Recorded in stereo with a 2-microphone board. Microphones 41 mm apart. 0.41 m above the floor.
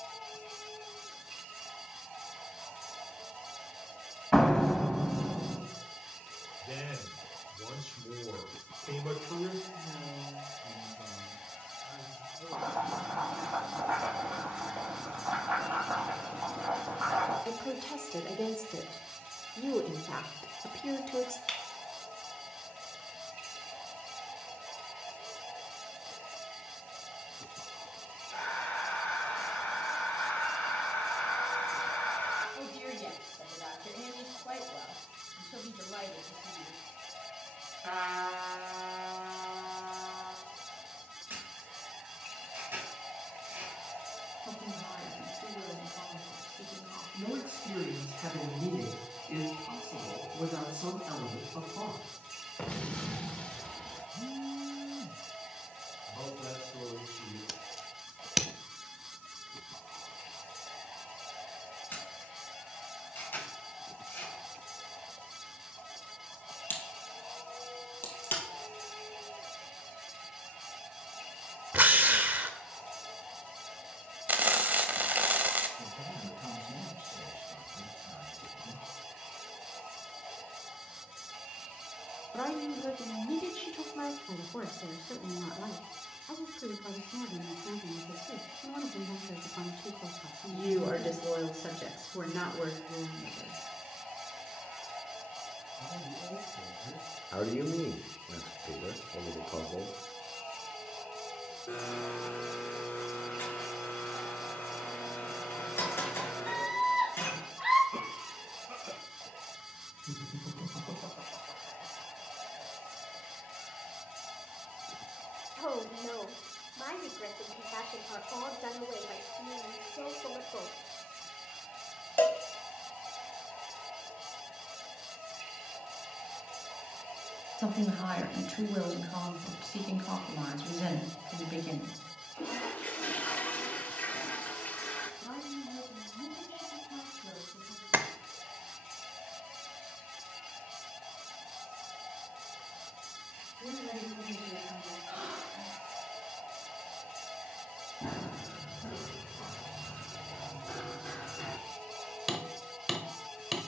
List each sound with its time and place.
4.3 s a door slam: 15° left (ahead or behind), 2.0 m
6.6 s a man speaking: 15° right (ahead or behind), 1.4 m
9.8 s a man speaking: 5° left (ahead or behind), 1.3 m
12.5 s boiling: 50° right (ahead or behind), 4 m
17.4 s a woman speaking: 15° left (ahead or behind), 0.9 m
21.5 s breaking glass: 10° left (ahead or behind), 1.9 m
28.3 s breathing: 90° left, 3 m
32.5 s a woman speaking: 25° left (ahead or behind), 1.9 m
37.8 s a trumpet: 45° right (ahead or behind), 1.6 m
41.3 s a camera shutter: 60° right (ahead or behind), 4 m
44.4 s a woman speaking: 35° left (ahead or behind), 3 m
47.1 s a man speaking: 35° right (ahead or behind), 3 m
52.6 s an explosion: 30° left (ahead or behind), 0.8 m
54.1 s a phone buzzing: 45° right (ahead or behind), 0.7 m
56.1 s a man speaking: 65° left (ahead or behind), 4 m
57.5 s scissors: 5° right (ahead or behind), 0.5 m
61.9 s a camera shutter: 55° left (ahead or behind), 2 m
66.7 s a crack: 65° left (ahead or behind), 2 m
71.7 s a drill: 45° right (ahead or behind), 0.7 m
74.3 s frying: 50° right (ahead or behind), 0.9 m
75.8 s a man speaking: 80° right, 4.5 m
82.3 s a woman speaking: 25° left (ahead or behind), 0.8 m
84.3 s a woman speaking: 25° left (ahead or behind), 0.9 m
90.5 s a woman speaking: 10° left (ahead or behind), 1.0 m
95.8 s a man speaking: 35° right (ahead or behind), 3 m
97.3 s a man speaking: 30° left (ahead or behind), 0.9 m
101.7 s a blender: 65° left (ahead or behind), 2.5 m
106.5 s a scream: 15° right (ahead or behind), 2.5 m
107.9 s a cough: 55° right (ahead or behind), 3.5 m
110.1 s laughter: 30° right (ahead or behind), 1.8 m
115.6 s a woman speaking: 35° left (ahead or behind), 1.0 m
122.2 s a cowbell: 50° left (ahead or behind), 0.7 m
127.6 s a woman speaking: 10° right (ahead or behind), 1.9 m
132.4 s a toilet flushing: 45° left (ahead or behind), 0.5 m
135.2 s a woman speaking: 70° left (ahead or behind), 3 m
137.9 s tapping: 55° right (ahead or behind), 0.6 m
143.6 s a woman speaking: 75° right (ahead or behind), 4 m
145.1 s a gasp: 40° right (ahead or behind), 4.5 m
148.0 s running footsteps: 60° left (ahead or behind), 3 m; by 151.6 s 20° left (ahead or behind), 2 m
152.3 s hammering: 5° right (ahead or behind), 1.2 m